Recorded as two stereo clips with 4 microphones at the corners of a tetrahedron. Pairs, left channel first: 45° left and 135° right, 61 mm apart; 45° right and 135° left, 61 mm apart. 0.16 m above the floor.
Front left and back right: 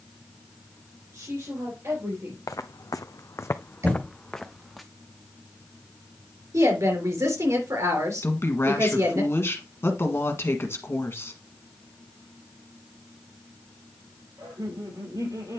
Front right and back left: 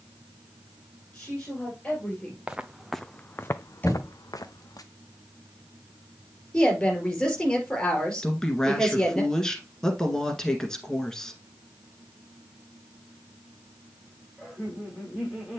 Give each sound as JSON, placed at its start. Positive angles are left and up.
{"t": 1.1, "sound": "a woman speaking", "azimuth_deg": -115, "distance_m": 3.5}
{"t": 2.5, "sound": "footsteps", "azimuth_deg": 65, "distance_m": 0.7}
{"t": 3.8, "sound": "knocking", "azimuth_deg": -105, "distance_m": 3.0}
{"t": 6.5, "sound": "a woman speaking", "azimuth_deg": -120, "distance_m": 3.0}
{"t": 8.2, "sound": "a woman speaking", "azimuth_deg": 30, "distance_m": 1.5}
{"t": 14.4, "sound": "laughter", "azimuth_deg": -145, "distance_m": 5.5}